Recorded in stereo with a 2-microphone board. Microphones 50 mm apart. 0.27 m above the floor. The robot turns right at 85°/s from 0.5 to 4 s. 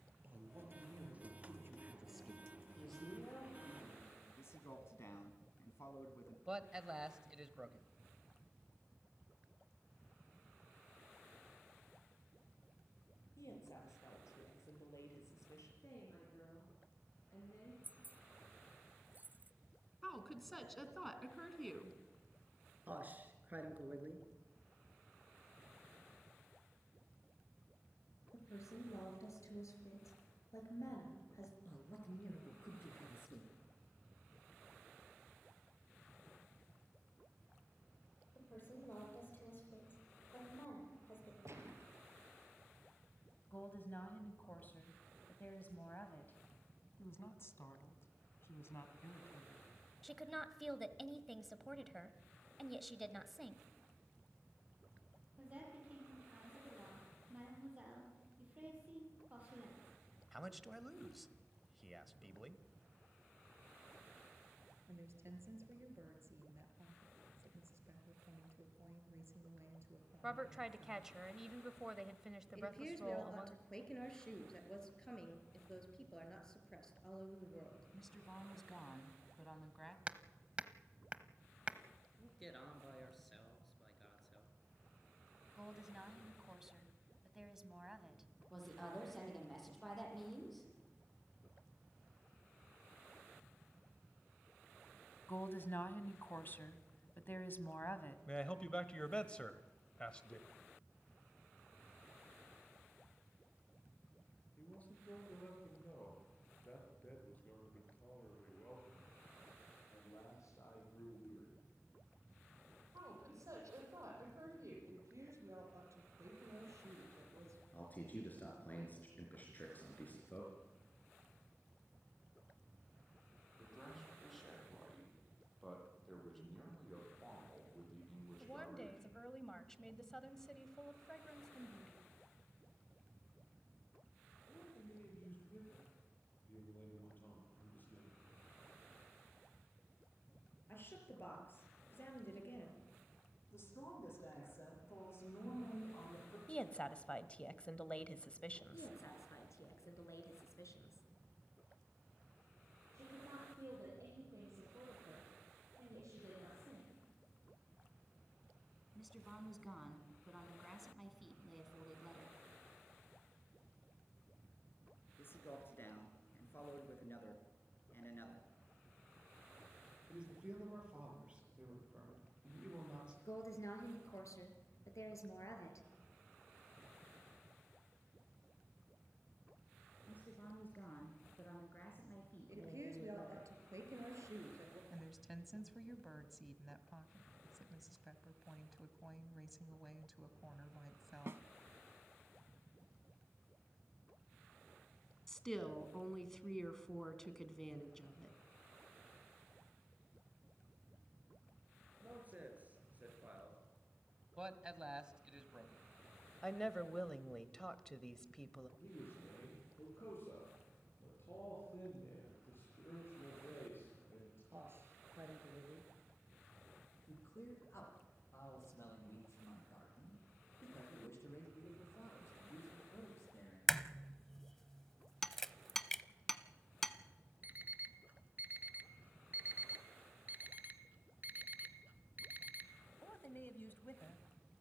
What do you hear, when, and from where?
0.2 s a man speaking: 145° right, 5 m; by 2.5 s 25° left, 5 m
2.7 s a man speaking: 5° right, 9.5 m; by 4.3 s 105° left, 9.5 m
4.4 s a man speaking: 60° left (ahead or behind), 2.0 m
6.5 s a man speaking: 15° right (ahead or behind), 1.1 m
13.4 s a woman speaking: 75° left (ahead or behind), 7 m
15.8 s a woman speaking: 65° left (ahead or behind), 5 m
17.8 s keys jangling: 35° right (ahead or behind), 0.8 m
20.0 s a woman speaking: centre (ahead or behind), 2.5 m
22.9 s a man speaking: 35° right (ahead or behind), 3.5 m
28.3 s a woman speaking: 75° left (ahead or behind), 5.5 m
31.6 s a man speaking: 45° left (ahead or behind), 4 m
38.4 s a woman speaking: 40° left (ahead or behind), 10 m
41.5 s a gunshot: 65° right (ahead or behind), 5 m
43.5 s a woman speaking: 40° left (ahead or behind), 1.8 m
47.0 s a woman speaking: 55° left (ahead or behind), 2 m
50.0 s a woman speaking: centre (ahead or behind), 1.1 m
55.4 s a woman speaking: 25° right (ahead or behind), 7.5 m
60.3 s a man speaking: centre (ahead or behind), 1.2 m
64.9 s a woman speaking: 55° right (ahead or behind), 5 m
70.2 s a woman speaking: 10° right (ahead or behind), 1.0 m
72.5 s a woman speaking: 15° left (ahead or behind), 4 m
77.9 s a woman speaking: 5° left (ahead or behind), 2 m
80.1 s hammering: 25° right (ahead or behind), 0.9 m
82.2 s a man speaking: 5° left (ahead or behind), 4 m
85.5 s a woman speaking: 10° right (ahead or behind), 1.8 m
88.5 s a woman speaking: 5° left (ahead or behind), 8.5 m
95.3 s a woman speaking: 40° left (ahead or behind), 1.4 m
98.3 s a man speaking: 20° left (ahead or behind), 0.9 m
104.6 s a man speaking: 30° left (ahead or behind), 6 m
109.9 s a man speaking: 75° left (ahead or behind), 9.5 m
112.9 s a woman speaking: 85° right, 9.5 m
114.8 s a woman speaking: 70° right (ahead or behind), 8.5 m
117.7 s a man speaking: 35° left (ahead or behind), 4 m
123.6 s a man speaking: 5° left (ahead or behind), 8.5 m
128.4 s a woman speaking: 10° left (ahead or behind), 1.5 m
134.5 s a man speaking: 35° left (ahead or behind), 6.5 m
140.7 s a woman speaking: 45° left (ahead or behind), 6.5 m
143.5 s a woman speaking: 55° left (ahead or behind), 9.5 m
146.5 s a woman speaking: 25° left (ahead or behind), 1.1 m
148.7 s a woman speaking: 70° left (ahead or behind), 4 m
152.9 s a woman speaking: 80° right, 9 m
158.9 s a woman speaking: centre (ahead or behind), 3 m
165.2 s a man speaking: 45° left (ahead or behind), 4 m
170.1 s a man speaking: 20° right (ahead or behind), 8 m
173.2 s a woman speaking: 80° left, 4.5 m
180.1 s a woman speaking: 40° left (ahead or behind), 3 m
182.5 s a woman speaking: 75° right (ahead or behind), 5.5 m
184.9 s a woman speaking: centre (ahead or behind), 1.3 m
191.3 s a snare drum: 55° right (ahead or behind), 0.6 m
195.3 s a woman speaking: 10° left (ahead or behind), 1.9 m
202.0 s a man speaking: 30° right (ahead or behind), 5 m
204.4 s a man speaking: 15° right (ahead or behind), 1.7 m
206.4 s a woman speaking: 10° left (ahead or behind), 1.0 m
208.8 s a man speaking: 50° left (ahead or behind), 6 m
214.5 s a man speaking: 50° right (ahead or behind), 4.5 m
217.1 s a man speaking: 55° left (ahead or behind), 7 m
223.7 s a crack: 10° left (ahead or behind), 0.7 m
225.2 s hammering: 10° left (ahead or behind), 0.9 m
227.4 s an alarm clock: 35° right (ahead or behind), 1.1 m
233.0 s a man speaking: 40° left (ahead or behind), 1.4 m